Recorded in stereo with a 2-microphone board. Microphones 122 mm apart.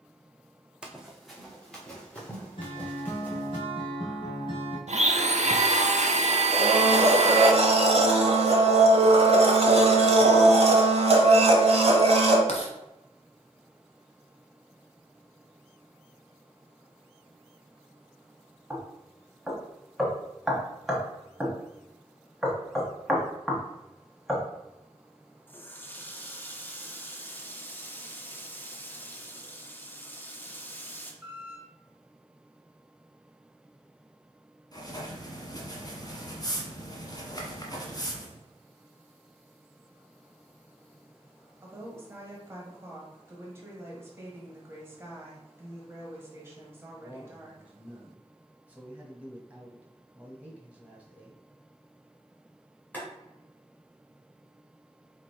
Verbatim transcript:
Outside at five o'clock, the wintry light was fading in the gray sky, and the railway station was already oh, dark. None. So we had to do it out on the eighteenth last day.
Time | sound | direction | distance
0.8 | running footsteps | 10° right (ahead or behind) | 0.7 m
2.6 | a guitar | 40° left (ahead or behind) | 1.4 m
4.9 | a blender | 70° right (ahead or behind) | 0.5 m
6.5 | a blender | 55° right (ahead or behind) | 1.1 m
12.5 | writing | 65° left (ahead or behind) | 1.0 m
18.7 | knocking | centre (ahead or behind) | 1.0 m
25.5 | a running tap | 15° left (ahead or behind) | 0.7 m
31.2 | a squeak | 10° right (ahead or behind) | 1.0 m
34.7 | writing | 30° left (ahead or behind) | 1.1 m
41.6 | a woman speaking | 20° right (ahead or behind) | 1.4 m
47.0 | a man speaking | 10° right (ahead or behind) | 1.4 m
52.9 | boiling | 15° left (ahead or behind) | 2 m